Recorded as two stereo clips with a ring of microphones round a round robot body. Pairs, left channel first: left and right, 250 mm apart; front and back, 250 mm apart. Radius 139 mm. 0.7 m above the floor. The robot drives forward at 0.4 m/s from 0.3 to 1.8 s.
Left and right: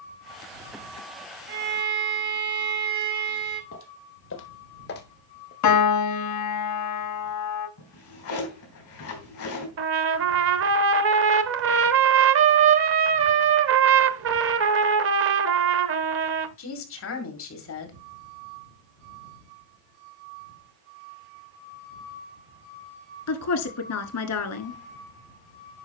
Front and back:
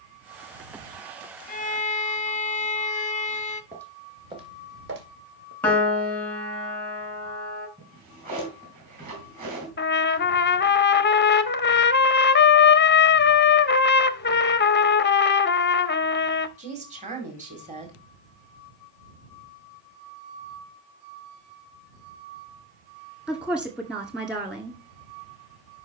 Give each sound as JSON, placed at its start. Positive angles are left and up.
{"t": 1.5, "sound": "a violin", "azimuth_deg": -50, "distance_m": 1.1}
{"t": 3.7, "sound": "footsteps", "azimuth_deg": 75, "distance_m": 0.9}
{"t": 5.6, "sound": "a piano", "azimuth_deg": 85, "distance_m": 0.9}
{"t": 7.8, "sound": "a drawer", "azimuth_deg": 120, "distance_m": 4.0}
{"t": 9.8, "sound": "a trumpet", "azimuth_deg": -50, "distance_m": 0.6}
{"t": 16.6, "sound": "a woman speaking", "azimuth_deg": 115, "distance_m": 2.5}
{"t": 23.3, "sound": "a woman speaking", "azimuth_deg": 95, "distance_m": 1.6}